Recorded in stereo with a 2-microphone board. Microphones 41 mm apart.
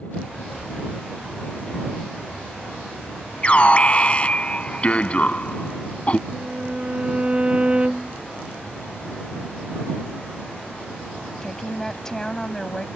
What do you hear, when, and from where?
3.4 s an alarm: 30° left (ahead or behind)
6.3 s a violin: 30° right (ahead or behind)
11.4 s a woman speaking: 15° left (ahead or behind)